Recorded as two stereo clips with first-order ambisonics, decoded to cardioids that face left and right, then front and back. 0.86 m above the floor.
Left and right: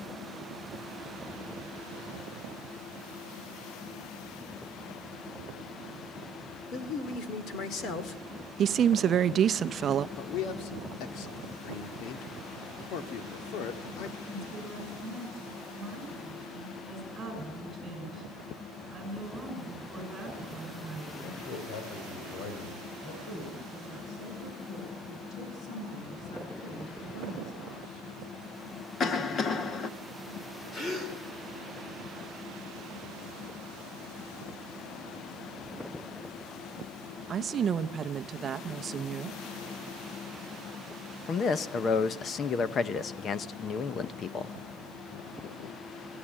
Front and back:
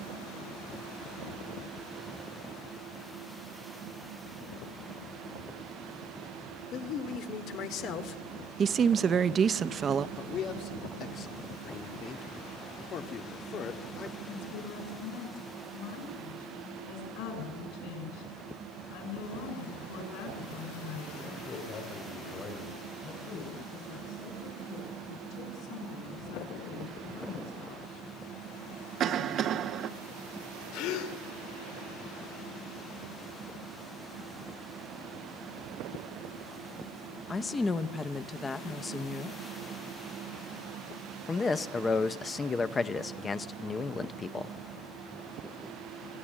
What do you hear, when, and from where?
6.7 s a man speaking: 40° left, 2 m
8.6 s a woman speaking: 130° right, 0.5 m
10.2 s a man speaking: 55° left, 1.6 m
14.3 s a woman speaking: 10° right, 8 m
21.1 s a man speaking: 65° left, 5 m
23.3 s a woman speaking: 35° left, 9 m
29.0 s a cough: 145° left, 0.9 m
30.7 s a gasp: 15° left, 3 m
37.3 s a woman speaking: 60° right, 0.8 m
41.3 s a man speaking: 60° left, 0.6 m